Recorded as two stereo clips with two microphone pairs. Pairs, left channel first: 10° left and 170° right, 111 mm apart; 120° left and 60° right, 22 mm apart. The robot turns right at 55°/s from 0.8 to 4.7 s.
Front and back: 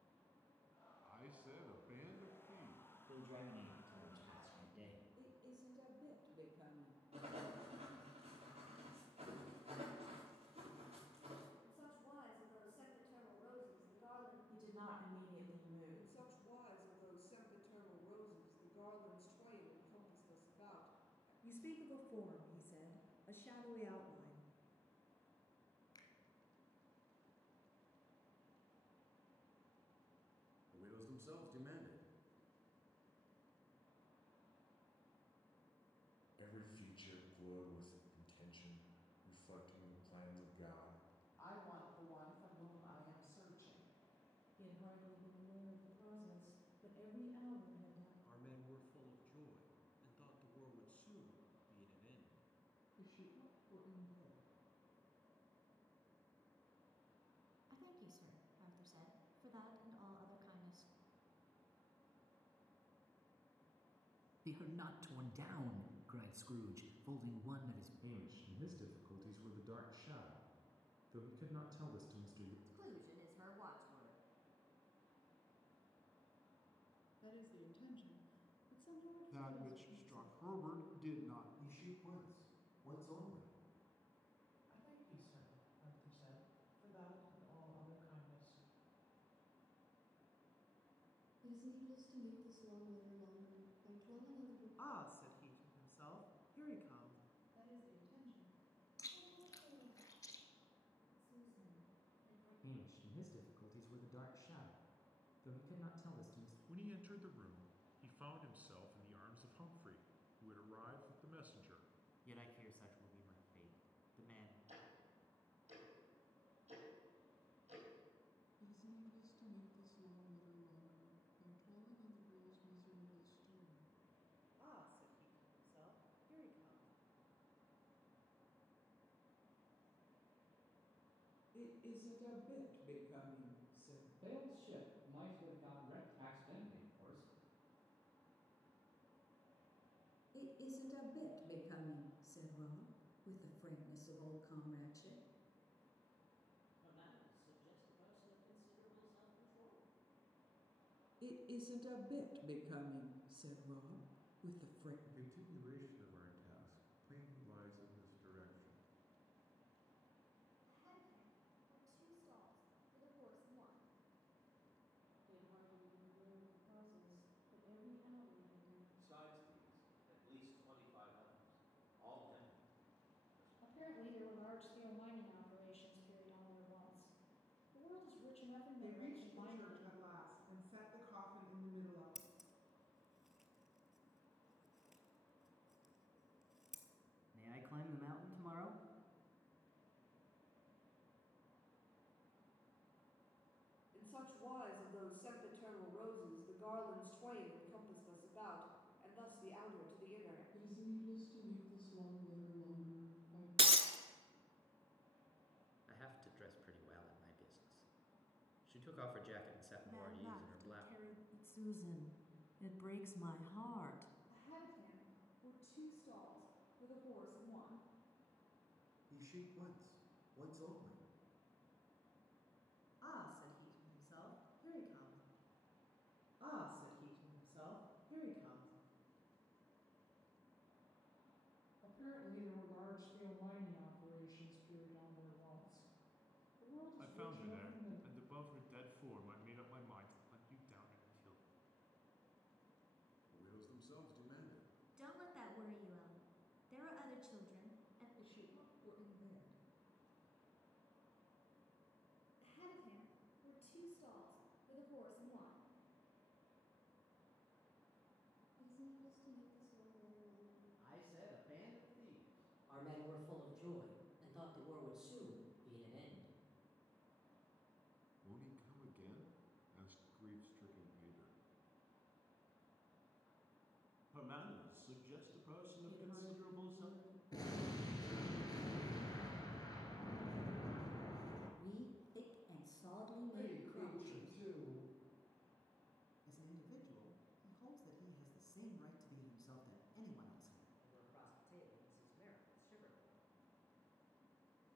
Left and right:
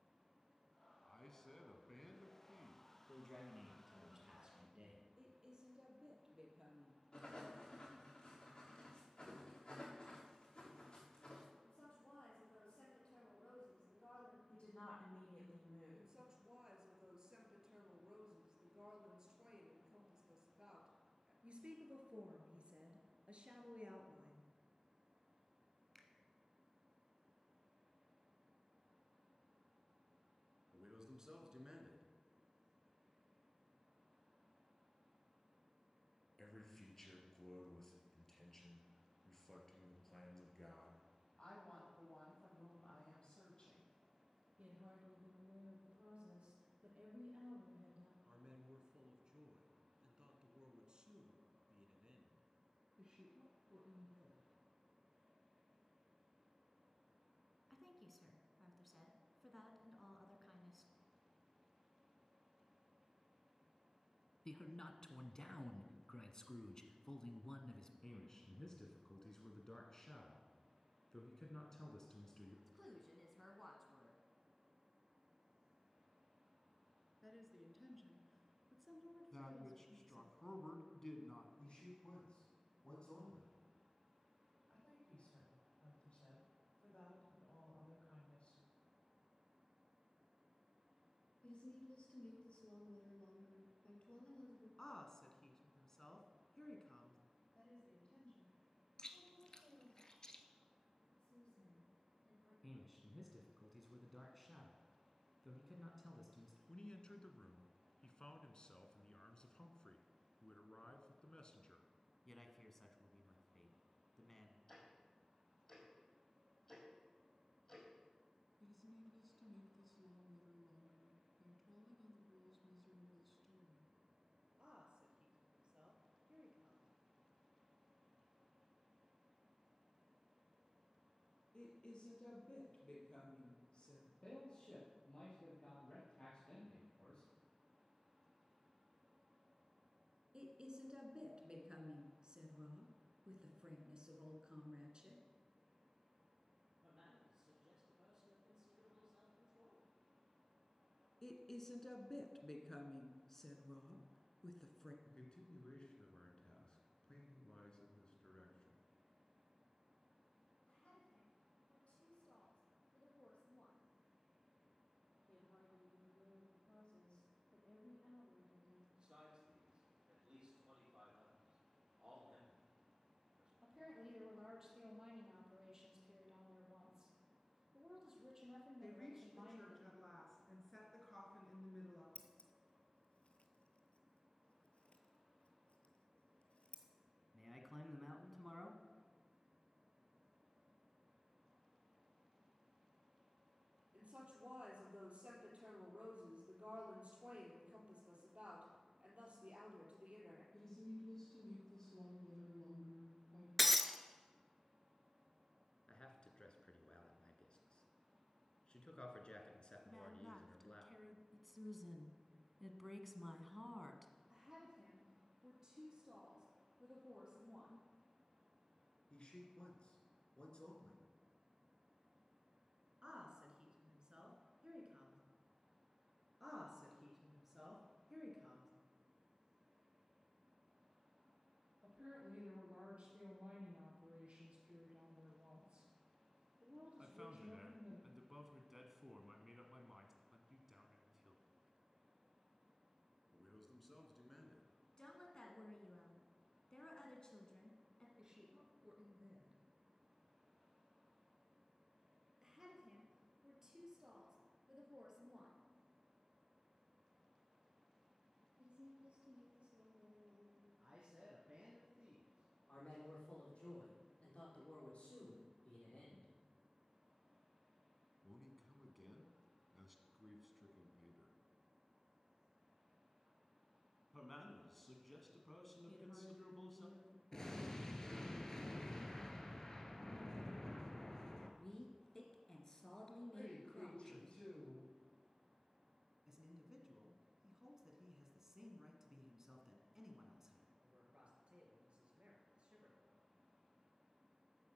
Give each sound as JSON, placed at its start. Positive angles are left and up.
{"t": 1.0, "sound": "a man speaking", "azimuth_deg": 120, "distance_m": 1.0}
{"t": 3.1, "sound": "a man speaking", "azimuth_deg": 180, "distance_m": 4.0}
{"t": 5.2, "sound": "a woman speaking", "azimuth_deg": -120, "distance_m": 3.5}
{"t": 7.1, "sound": "writing", "azimuth_deg": 165, "distance_m": 6.0}
{"t": 11.6, "sound": "a woman speaking", "azimuth_deg": 90, "distance_m": 6.5}
{"t": 14.5, "sound": "a woman speaking", "azimuth_deg": 150, "distance_m": 5.5}
{"t": 15.9, "sound": "a woman speaking", "azimuth_deg": 0, "distance_m": 3.0}
{"t": 21.4, "sound": "a woman speaking", "azimuth_deg": -60, "distance_m": 2.5}
{"t": 25.9, "sound": "a finger snap", "azimuth_deg": 30, "distance_m": 1.3}
{"t": 30.7, "sound": "a man speaking", "azimuth_deg": -110, "distance_m": 2.5}
{"t": 36.4, "sound": "a man speaking", "azimuth_deg": 45, "distance_m": 3.0}
{"t": 41.4, "sound": "a woman speaking", "azimuth_deg": 75, "distance_m": 6.0}
{"t": 44.6, "sound": "a woman speaking", "azimuth_deg": -65, "distance_m": 3.0}
{"t": 48.2, "sound": "a man speaking", "azimuth_deg": -60, "distance_m": 1.8}
{"t": 53.0, "sound": "a woman speaking", "azimuth_deg": -20, "distance_m": 1.7}
{"t": 57.7, "sound": "a woman speaking", "azimuth_deg": -155, "distance_m": 1.6}
{"t": 64.5, "sound": "a man speaking", "azimuth_deg": 150, "distance_m": 1.2}
{"t": 68.0, "sound": "a man speaking", "azimuth_deg": 170, "distance_m": 1.5}
{"t": 72.7, "sound": "a woman speaking", "azimuth_deg": -160, "distance_m": 1.1}
{"t": 77.2, "sound": "a woman speaking", "azimuth_deg": 25, "distance_m": 1.8}
{"t": 79.3, "sound": "a man speaking", "azimuth_deg": 100, "distance_m": 1.5}
{"t": 81.6, "sound": "a man speaking", "azimuth_deg": 75, "distance_m": 6.5}
{"t": 84.7, "sound": "a woman speaking", "azimuth_deg": 85, "distance_m": 7.0}
{"t": 91.4, "sound": "a woman speaking", "azimuth_deg": 140, "distance_m": 4.0}
{"t": 94.8, "sound": "a woman speaking", "azimuth_deg": 65, "distance_m": 1.5}
{"t": 97.5, "sound": "a woman speaking", "azimuth_deg": 155, "distance_m": 6.5}
{"t": 99.0, "sound": "chewing", "azimuth_deg": 65, "distance_m": 1.1}
{"t": 101.1, "sound": "a woman speaking", "azimuth_deg": 75, "distance_m": 6.5}
{"t": 102.6, "sound": "a man speaking", "azimuth_deg": 30, "distance_m": 1.3}
{"t": 106.7, "sound": "a man speaking", "azimuth_deg": 120, "distance_m": 1.3}
{"t": 112.2, "sound": "a man speaking", "azimuth_deg": 65, "distance_m": 1.3}
{"t": 114.7, "sound": "ticking", "azimuth_deg": 180, "distance_m": 5.0}
{"t": 118.6, "sound": "a woman speaking", "azimuth_deg": 30, "distance_m": 1.7}
{"t": 124.6, "sound": "a woman speaking", "azimuth_deg": -100, "distance_m": 3.0}
{"t": 131.5, "sound": "a woman speaking", "azimuth_deg": 80, "distance_m": 4.5}
{"t": 134.2, "sound": "a man speaking", "azimuth_deg": 155, "distance_m": 4.0}
{"t": 140.3, "sound": "a woman speaking", "azimuth_deg": -40, "distance_m": 2.0}
{"t": 146.8, "sound": "a man speaking", "azimuth_deg": -10, "distance_m": 4.5}
{"t": 151.2, "sound": "a woman speaking", "azimuth_deg": -175, "distance_m": 1.5}
{"t": 155.1, "sound": "a man speaking", "azimuth_deg": 140, "distance_m": 2.0}
{"t": 160.7, "sound": "a woman speaking", "azimuth_deg": 130, "distance_m": 5.5}
{"t": 165.3, "sound": "a woman speaking", "azimuth_deg": 160, "distance_m": 6.5}
{"t": 169.0, "sound": "a man speaking", "azimuth_deg": -105, "distance_m": 5.0}
{"t": 173.6, "sound": "a woman speaking", "azimuth_deg": 5, "distance_m": 4.0}
{"t": 178.8, "sound": "a woman speaking", "azimuth_deg": -160, "distance_m": 2.5}
{"t": 182.2, "sound": "scissors", "azimuth_deg": 100, "distance_m": 1.1}
{"t": 187.3, "sound": "a man speaking", "azimuth_deg": -150, "distance_m": 1.2}
{"t": 193.9, "sound": "a woman speaking", "azimuth_deg": -65, "distance_m": 4.0}
{"t": 200.5, "sound": "a woman speaking", "azimuth_deg": 55, "distance_m": 4.0}
{"t": 203.6, "sound": "breaking glass", "azimuth_deg": -150, "distance_m": 0.7}
{"t": 205.9, "sound": "a man speaking", "azimuth_deg": 95, "distance_m": 1.9}
{"t": 209.8, "sound": "a woman speaking", "azimuth_deg": 175, "distance_m": 1.1}
{"t": 211.3, "sound": "a woman speaking", "azimuth_deg": 20, "distance_m": 1.1}
{"t": 214.3, "sound": "a woman speaking", "azimuth_deg": 5, "distance_m": 4.5}
{"t": 219.1, "sound": "a man speaking", "azimuth_deg": 135, "distance_m": 2.5}
{"t": 223.0, "sound": "a woman speaking", "azimuth_deg": -35, "distance_m": 2.5}
{"t": 226.4, "sound": "a woman speaking", "azimuth_deg": -145, "distance_m": 2.5}
{"t": 231.8, "sound": "a woman speaking", "azimuth_deg": -40, "distance_m": 3.0}
{"t": 237.0, "sound": "a man speaking", "azimuth_deg": -115, "distance_m": 1.1}
{"t": 243.3, "sound": "a man speaking", "azimuth_deg": 30, "distance_m": 2.0}
{"t": 245.0, "sound": "a woman speaking", "azimuth_deg": 110, "distance_m": 1.4}
{"t": 248.2, "sound": "a woman speaking", "azimuth_deg": -5, "distance_m": 3.0}
{"t": 252.4, "sound": "a woman speaking", "azimuth_deg": 5, "distance_m": 3.0}
{"t": 258.6, "sound": "a woman speaking", "azimuth_deg": -55, "distance_m": 3.0}
{"t": 260.8, "sound": "a man speaking", "azimuth_deg": -95, "distance_m": 2.0}
{"t": 262.7, "sound": "a man speaking", "azimuth_deg": 105, "distance_m": 6.0}
{"t": 268.2, "sound": "a man speaking", "azimuth_deg": -135, "distance_m": 1.4}
{"t": 274.1, "sound": "a man speaking", "azimuth_deg": -175, "distance_m": 1.4}
{"t": 275.9, "sound": "a woman speaking", "azimuth_deg": 165, "distance_m": 1.8}
{"t": 277.3, "sound": "an explosion", "azimuth_deg": 60, "distance_m": 1.9}
{"t": 281.6, "sound": "a woman speaking", "azimuth_deg": 60, "distance_m": 2.5}
{"t": 283.3, "sound": "a woman speaking", "azimuth_deg": 85, "distance_m": 7.0}
{"t": 286.3, "sound": "a man speaking", "azimuth_deg": -10, "distance_m": 1.8}
{"t": 290.8, "sound": "a man speaking", "azimuth_deg": -55, "distance_m": 3.5}